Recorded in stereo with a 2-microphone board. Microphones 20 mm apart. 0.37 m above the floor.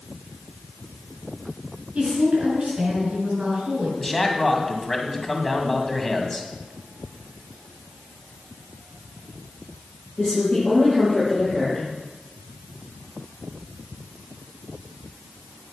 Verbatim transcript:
He seemed to understand that he was not holy. The shack rocked and threatened to come down about their heads. This was the only comfort that occurred.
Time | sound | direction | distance
1.9 | a woman speaking | 75° right (ahead or behind) | 4.5 m
4.0 | a man speaking | 5° left (ahead or behind) | 2 m
10.2 | a woman speaking | 25° left (ahead or behind) | 6.5 m